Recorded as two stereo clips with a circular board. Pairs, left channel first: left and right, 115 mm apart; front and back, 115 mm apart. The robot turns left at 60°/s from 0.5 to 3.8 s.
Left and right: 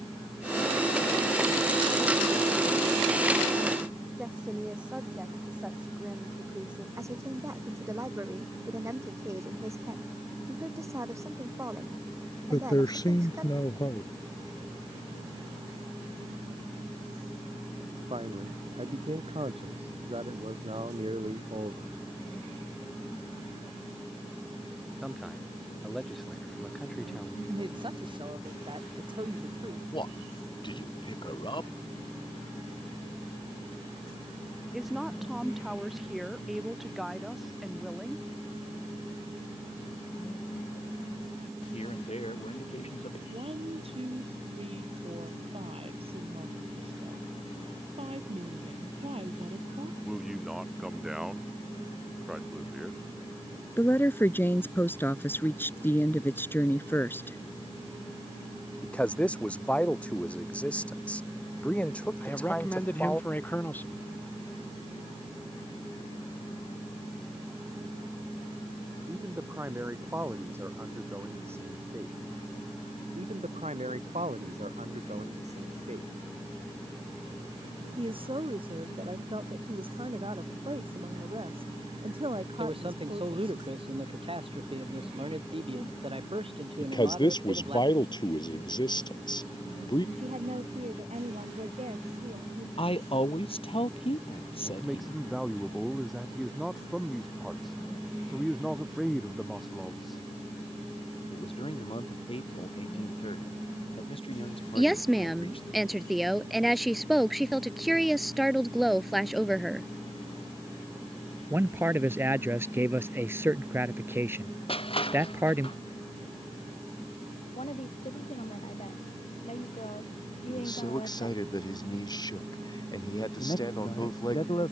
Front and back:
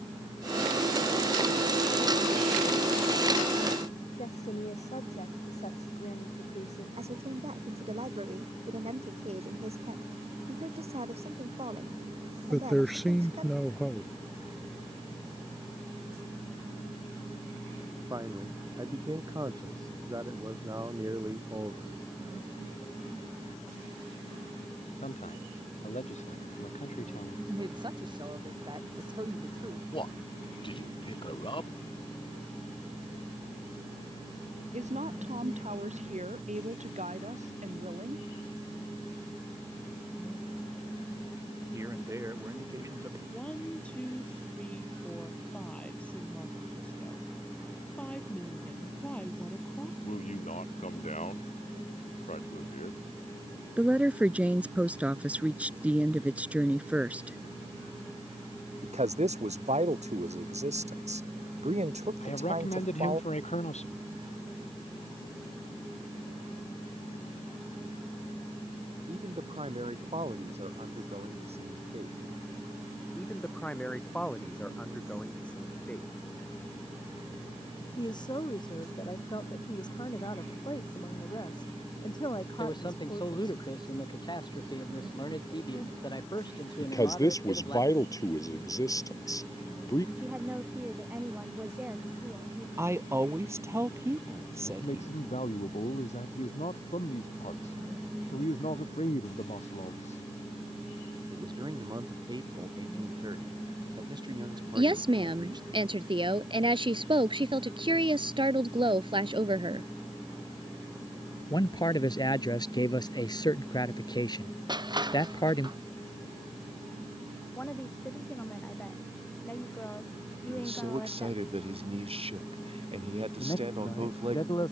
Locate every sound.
4.2 s a woman speaking: 10° right
7.0 s a woman speaking: 155° right
12.5 s a man speaking: 90° left
18.1 s a man speaking: 120° right
25.0 s a man speaking: straight ahead
27.5 s a woman speaking: 135° right
29.9 s a man speaking: 45° left
34.7 s a woman speaking: straight behind
41.7 s a man speaking: 115° left
43.3 s a woman speaking: 80° right
50.0 s a man speaking: straight ahead
53.8 s a woman speaking: 125° left
58.8 s a man speaking: 170° left
62.2 s a man speaking: 15° left
69.1 s a man speaking: 155° right
73.2 s a man speaking: 80° right
78.0 s a woman speaking: 50° right
82.6 s a man speaking: 50° right
86.8 s a man speaking: 50° left
90.2 s a woman speaking: 105° right
92.8 s a woman speaking: 115° left
94.6 s a man speaking: straight ahead
101.3 s a man speaking: 130° left
104.8 s a woman speaking: straight behind
111.5 s a man speaking: 30° right
114.7 s crushing: 130° left
117.5 s a woman speaking: 75° left
120.5 s a man speaking: 145° left
123.4 s a man speaking: 50° left